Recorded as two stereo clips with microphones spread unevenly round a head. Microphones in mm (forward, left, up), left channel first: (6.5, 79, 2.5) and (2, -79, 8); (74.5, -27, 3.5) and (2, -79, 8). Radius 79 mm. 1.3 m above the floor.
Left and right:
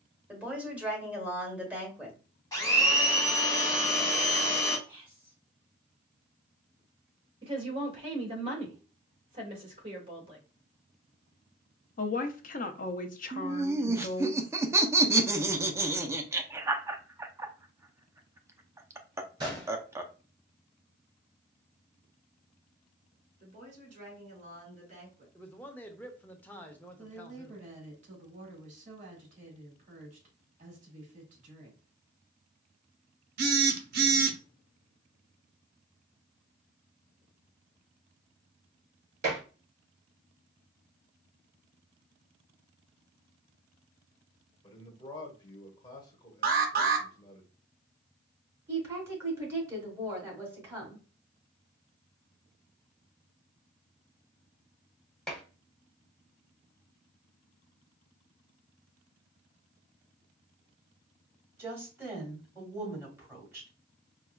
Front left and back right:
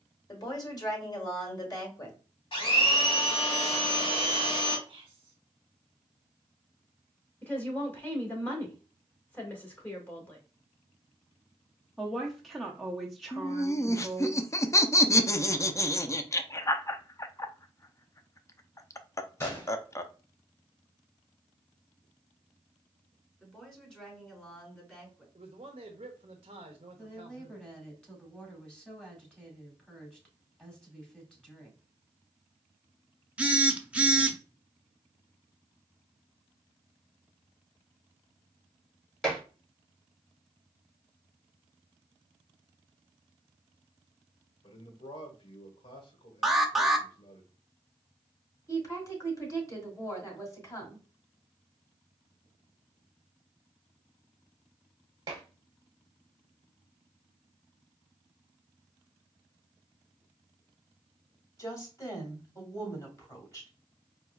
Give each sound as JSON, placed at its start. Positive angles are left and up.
{"t": 0.3, "sound": "a woman speaking", "azimuth_deg": -10, "distance_m": 1.8}
{"t": 2.5, "sound": "a blender", "azimuth_deg": 20, "distance_m": 1.5}
{"t": 4.9, "sound": "whispering", "azimuth_deg": -170, "distance_m": 0.8}
{"t": 7.4, "sound": "a woman speaking", "azimuth_deg": -35, "distance_m": 1.8}
{"t": 12.0, "sound": "a woman speaking", "azimuth_deg": 125, "distance_m": 0.5}
{"t": 13.3, "sound": "laughter", "azimuth_deg": -20, "distance_m": 0.5}
{"t": 19.4, "sound": "a gunshot", "azimuth_deg": -25, "distance_m": 2.5}
{"t": 23.4, "sound": "a woman speaking", "azimuth_deg": -45, "distance_m": 2.5}
{"t": 25.4, "sound": "a man speaking", "azimuth_deg": 170, "distance_m": 0.6}
{"t": 27.0, "sound": "a woman speaking", "azimuth_deg": -45, "distance_m": 2.0}
{"t": 33.4, "sound": "a phone buzzing", "azimuth_deg": -70, "distance_m": 0.7}
{"t": 39.2, "sound": "dishes clattering", "azimuth_deg": -45, "distance_m": 2.5}
{"t": 44.6, "sound": "a man speaking", "azimuth_deg": 25, "distance_m": 1.2}
{"t": 46.4, "sound": "an alarm", "azimuth_deg": -55, "distance_m": 0.7}
{"t": 48.7, "sound": "a woman speaking", "azimuth_deg": -15, "distance_m": 2.0}
{"t": 55.3, "sound": "dishes clattering", "azimuth_deg": 175, "distance_m": 0.6}
{"t": 61.6, "sound": "a woman speaking", "azimuth_deg": -15, "distance_m": 2.5}